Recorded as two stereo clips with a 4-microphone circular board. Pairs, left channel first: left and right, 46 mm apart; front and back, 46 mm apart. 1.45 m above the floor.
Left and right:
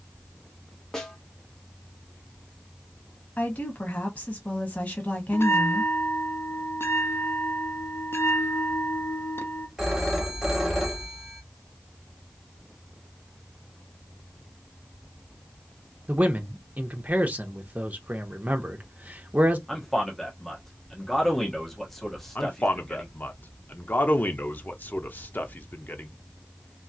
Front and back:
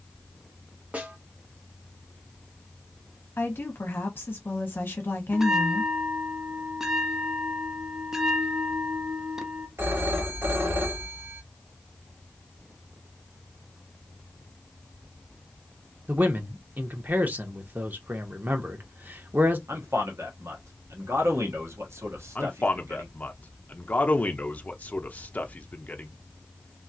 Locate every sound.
0.9 s a snare drum: 165° left, 1.0 m
3.4 s a woman speaking: 35° left, 0.9 m
5.3 s a bell: 100° left, 0.7 m
9.8 s a phone ringing: 175° right, 1.7 m
16.1 s a man speaking: 140° right, 0.8 m
19.7 s a man speaking: 175° left, 1.1 m
22.4 s a man speaking: 50° left, 0.6 m